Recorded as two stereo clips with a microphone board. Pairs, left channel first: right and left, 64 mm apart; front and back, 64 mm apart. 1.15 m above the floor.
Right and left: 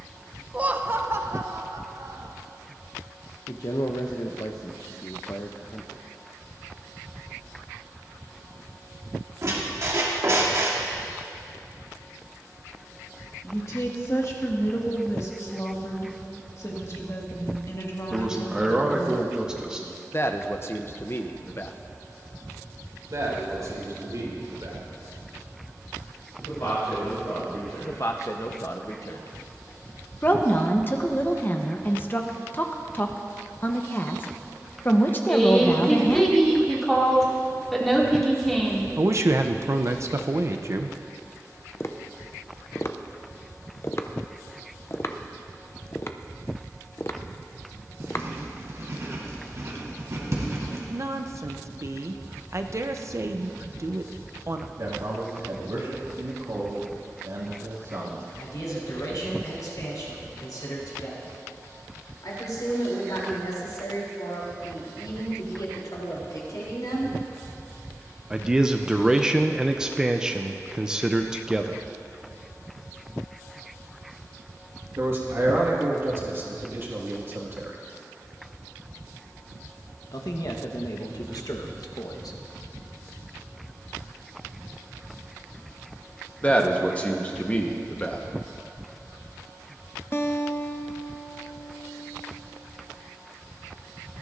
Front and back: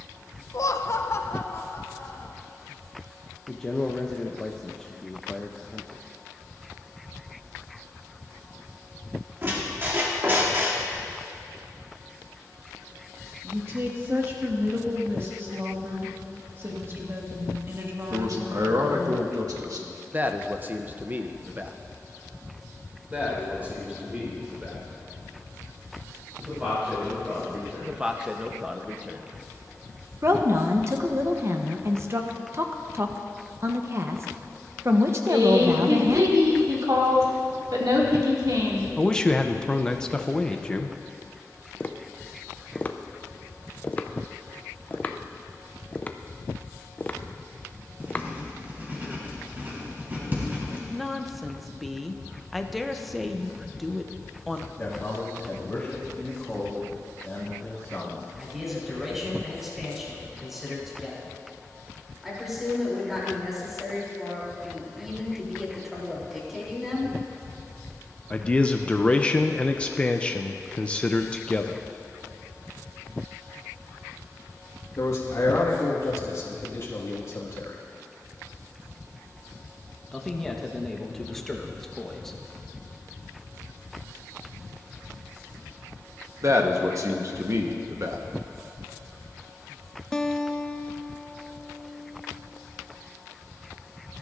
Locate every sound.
0.5 s laughter: 20° left, 0.5 m; by 2.3 s 55° left, 1.4 m
3.5 s a man speaking: 75° right, 0.7 m
9.4 s a squeak: 130° left, 1.5 m
13.4 s a woman speaking: 130° right, 1.9 m
18.1 s a man speaking: 165° left, 1.6 m
20.1 s a man speaking: 125° right, 0.7 m
23.1 s a man speaking: 115° left, 4 m
26.4 s a man speaking: 115° right, 3.5 m
27.8 s a man speaking: 105° right, 0.9 m
30.2 s a woman speaking: 145° right, 1.0 m
35.3 s a woman speaking: 175° right, 2.5 m
39.0 s a man speaking: 75° left, 0.7 m
41.8 s tapping: 60° right, 0.6 m
48.0 s writing: 125° left, 2.5 m
50.9 s a woman speaking: 90° left, 0.7 m
54.8 s a man speaking: 80° left, 2.5 m
58.4 s a man speaking: 95° right, 4.5 m
62.2 s a woman speaking: 95° right, 3.5 m
68.3 s a man speaking: 30° left, 0.5 m
75.0 s a man speaking: 40° left, 1.9 m
80.1 s a man speaking: 85° right, 1.2 m
86.4 s a man speaking: 155° right, 1.2 m
90.1 s a guitar: 70° right, 0.6 m